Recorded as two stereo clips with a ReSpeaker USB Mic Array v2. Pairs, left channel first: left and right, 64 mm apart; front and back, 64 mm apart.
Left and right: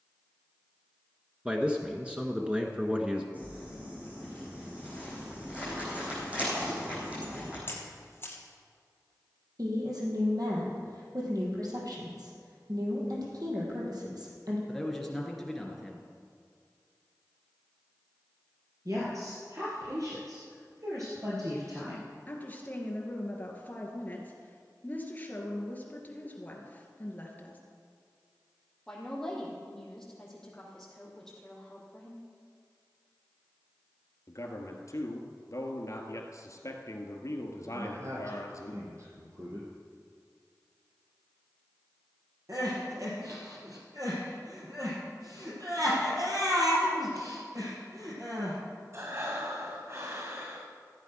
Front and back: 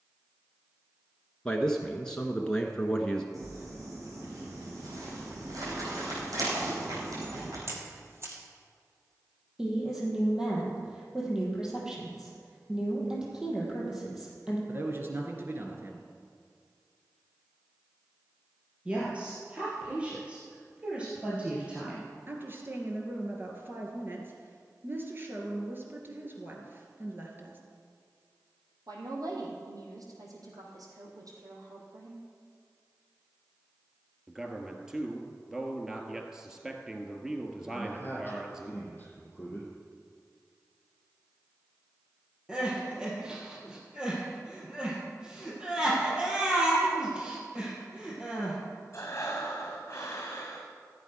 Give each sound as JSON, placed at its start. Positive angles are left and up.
{"t": 1.4, "sound": "a man speaking", "azimuth_deg": -60, "distance_m": 1.1}
{"t": 3.3, "sound": "crumpling", "azimuth_deg": -160, "distance_m": 5.5}
{"t": 7.7, "sound": "a camera shutter", "azimuth_deg": 140, "distance_m": 2.5}
{"t": 9.6, "sound": "a woman speaking", "azimuth_deg": -105, "distance_m": 3.5}
{"t": 14.7, "sound": "a man speaking", "azimuth_deg": 175, "distance_m": 1.9}
{"t": 18.9, "sound": "a woman speaking", "azimuth_deg": -110, "distance_m": 3.0}
{"t": 22.3, "sound": "a woman speaking", "azimuth_deg": 140, "distance_m": 2.5}
{"t": 28.9, "sound": "a woman speaking", "azimuth_deg": 170, "distance_m": 3.5}
{"t": 34.3, "sound": "a man speaking", "azimuth_deg": 100, "distance_m": 1.7}
{"t": 37.7, "sound": "a man speaking", "azimuth_deg": -55, "distance_m": 5.0}
{"t": 42.5, "sound": "crying", "azimuth_deg": -105, "distance_m": 3.0}
{"t": 48.9, "sound": "breathing", "azimuth_deg": -45, "distance_m": 2.5}